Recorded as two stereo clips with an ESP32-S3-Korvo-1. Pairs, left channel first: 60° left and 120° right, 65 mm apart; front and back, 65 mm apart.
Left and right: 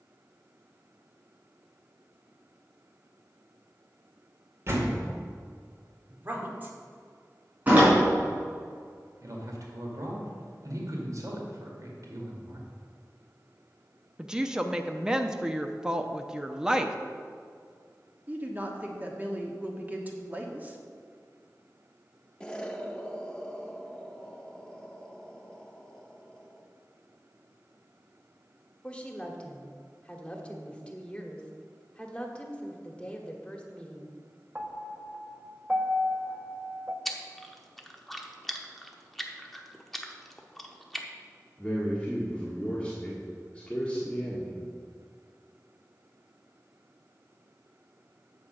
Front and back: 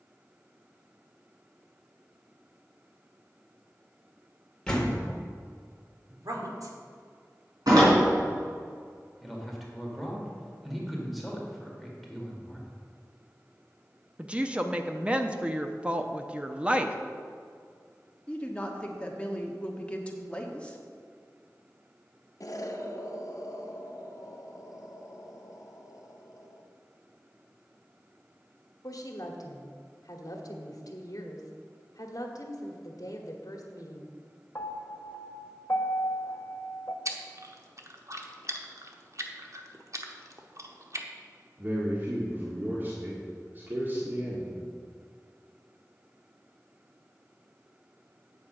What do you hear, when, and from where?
4.7 s a door slam: 80° right, 1.8 m
6.1 s a woman speaking: 175° right, 1.8 m
7.7 s a door slam: 175° left, 4 m
9.2 s a man speaking: 90° right, 2 m
14.2 s a woman speaking: 175° right, 0.6 m
18.3 s a woman speaking: 65° right, 1.2 m
22.4 s an explosion: 15° right, 0.8 m
28.8 s a woman speaking: 10° right, 1.3 m
34.5 s a piano: 45° right, 0.7 m
37.0 s chewing: 145° left, 0.9 m
41.6 s a man speaking: 130° left, 1.4 m